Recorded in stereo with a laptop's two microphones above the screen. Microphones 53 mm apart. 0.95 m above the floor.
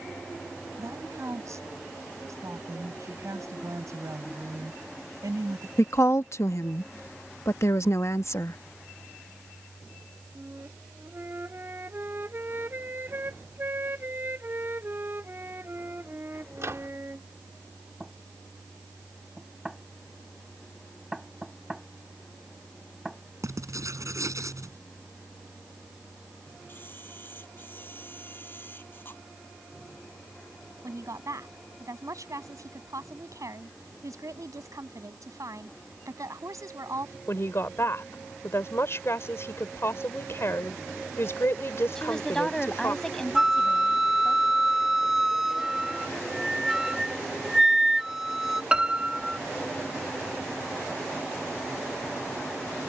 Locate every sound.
0.8 s a woman speaking: 65° right (ahead or behind); by 5.7 s 85° right
5.8 s a woman speaking: 60° left (ahead or behind)
10.3 s a flute: 45° right (ahead or behind)
16.6 s a microwave: 60° right (ahead or behind)
18.0 s knocking: 5° right (ahead or behind)
23.4 s writing: 75° right (ahead or behind)
26.7 s a camera shutter: 40° left (ahead or behind)
30.8 s a woman speaking: 85° right
37.3 s a woman speaking: 55° left (ahead or behind)
42.0 s a woman speaking: 10° left (ahead or behind)
43.4 s a flute: 10° right (ahead or behind)
48.7 s a piano: 15° right (ahead or behind)